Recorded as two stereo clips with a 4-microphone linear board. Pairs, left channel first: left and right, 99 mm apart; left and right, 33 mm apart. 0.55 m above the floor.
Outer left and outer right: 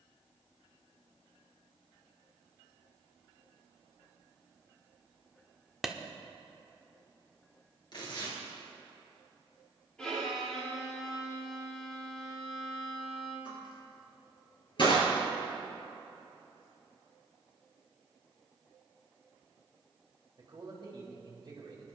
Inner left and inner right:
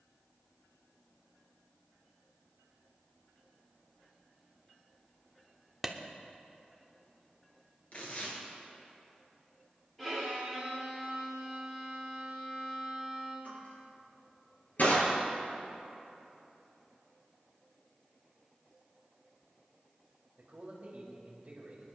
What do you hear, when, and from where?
5.8 s a clap: 5° right (ahead or behind), 0.7 m
7.9 s tearing paper: 50° left (ahead or behind), 2.5 m
10.0 s a violin: 10° left (ahead or behind), 5 m
13.4 s crushing: 55° left (ahead or behind), 3.5 m
20.4 s a man speaking: 45° right (ahead or behind), 1.8 m